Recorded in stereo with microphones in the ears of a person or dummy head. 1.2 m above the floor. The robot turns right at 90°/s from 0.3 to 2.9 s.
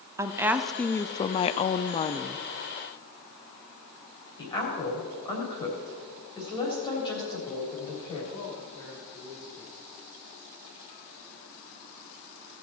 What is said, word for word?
I'm asking you for my own money. The apple, uncooked, is less digestible than the pear.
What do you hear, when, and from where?
0.2 s a woman speaking: 15° right (ahead or behind), 0.5 m; by 2.5 s 10° left (ahead or behind), 0.5 m
4.4 s a woman speaking: 25° left (ahead or behind), 3.5 m
8.3 s a man speaking: 85° left, 3.5 m